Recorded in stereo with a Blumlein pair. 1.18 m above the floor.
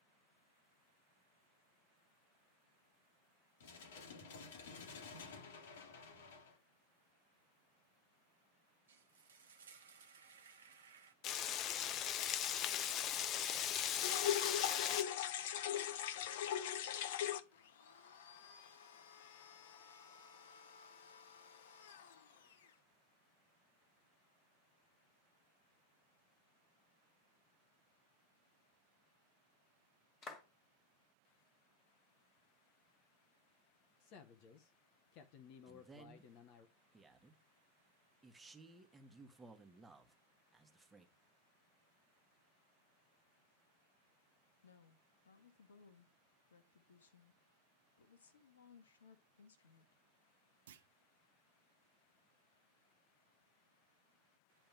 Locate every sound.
3.6 s dishes clattering: 60° left, 1.3 m
8.9 s frying: 70° right, 1.2 m
11.2 s frying: 30° left, 0.5 m
14.0 s dripping: 55° left, 0.6 m
17.5 s a blender: 60° left, 0.8 m
30.2 s a clap: 25° left, 1.7 m
34.0 s a man speaking: 40° left, 0.8 m
35.7 s a man speaking: 10° right, 1.3 m
44.6 s a woman speaking: 65° left, 1.2 m
50.7 s a clunk: 60° right, 0.7 m